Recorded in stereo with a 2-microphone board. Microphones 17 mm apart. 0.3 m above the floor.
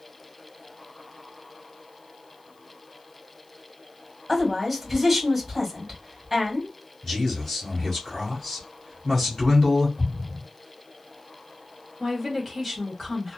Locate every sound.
4.3 s a woman speaking: 5° right (ahead or behind), 1.8 m
7.0 s a man speaking: 20° left (ahead or behind), 1.4 m
10.0 s an explosion: 55° left (ahead or behind), 1.1 m
12.0 s a woman speaking: 10° left (ahead or behind), 1.3 m